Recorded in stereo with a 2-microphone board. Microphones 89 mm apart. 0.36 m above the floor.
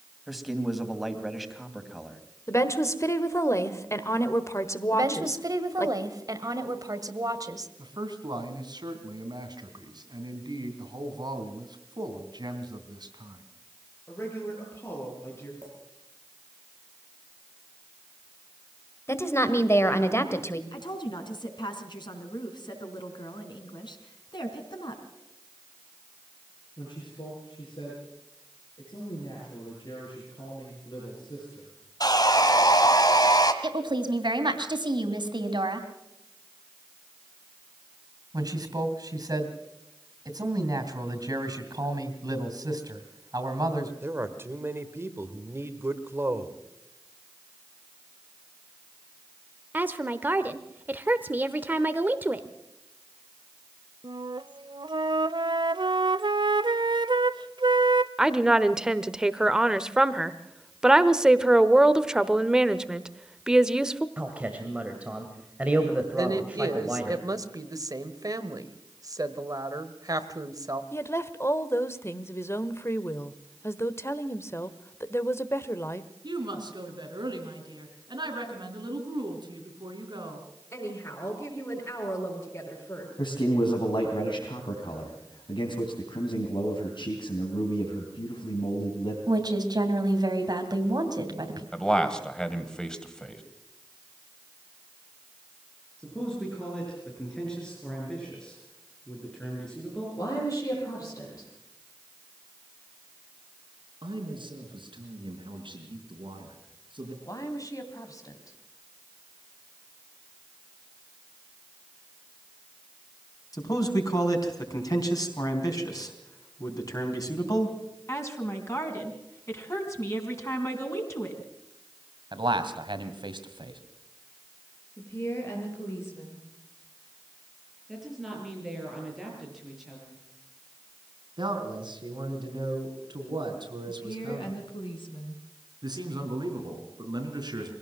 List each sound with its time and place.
0.3 s a man speaking: centre (ahead or behind), 2.5 m
2.5 s a woman speaking: 35° left (ahead or behind), 1.4 m
4.9 s a woman speaking: 45° right (ahead or behind), 1.8 m
7.8 s a man speaking: 55° right (ahead or behind), 3 m
14.1 s a man speaking: 30° left (ahead or behind), 7 m
15.6 s a clink: 15° right (ahead or behind), 6.5 m
19.1 s a woman speaking: 30° left (ahead or behind), 1.7 m
20.7 s a woman speaking: 60° left (ahead or behind), 3 m
26.8 s a man speaking: 55° left (ahead or behind), 8 m
32.0 s sawing: 50° left (ahead or behind), 1.5 m
33.6 s a woman speaking: 60° right (ahead or behind), 2.5 m
38.3 s a man speaking: 45° right (ahead or behind), 3 m
44.0 s a man speaking: 25° right (ahead or behind), 1.5 m
49.7 s a woman speaking: 20° right (ahead or behind), 0.8 m
54.0 s a flute: 60° right (ahead or behind), 0.6 m
58.2 s a woman speaking: 5° right (ahead or behind), 0.8 m
64.2 s a man speaking: 15° right (ahead or behind), 2 m
66.1 s a woman speaking: 45° right (ahead or behind), 1.3 m
70.9 s a woman speaking: 30° left (ahead or behind), 1.0 m
76.2 s a woman speaking: 55° right (ahead or behind), 4 m
80.7 s a woman speaking: 35° left (ahead or behind), 5 m
83.2 s a man speaking: 70° left (ahead or behind), 3.5 m
89.3 s a woman speaking: 50° right (ahead or behind), 3 m
91.7 s a man speaking: 10° left (ahead or behind), 2 m
96.0 s a man speaking: 10° left (ahead or behind), 5.5 m
100.2 s a woman speaking: 40° left (ahead or behind), 9.5 m
104.0 s a man speaking: 70° right (ahead or behind), 4.5 m
107.2 s a woman speaking: 40° left (ahead or behind), 3 m
113.5 s a man speaking: 45° left (ahead or behind), 4 m
118.1 s a woman speaking: 35° left (ahead or behind), 3.5 m
122.3 s a man speaking: 65° right (ahead or behind), 1.9 m
125.0 s a woman speaking: 30° left (ahead or behind), 6.5 m
127.9 s a woman speaking: 5° right (ahead or behind), 7.5 m
131.4 s a man speaking: 60° right (ahead or behind), 4.5 m
133.9 s a woman speaking: 75° left (ahead or behind), 3.5 m
135.8 s a man speaking: 55° right (ahead or behind), 4 m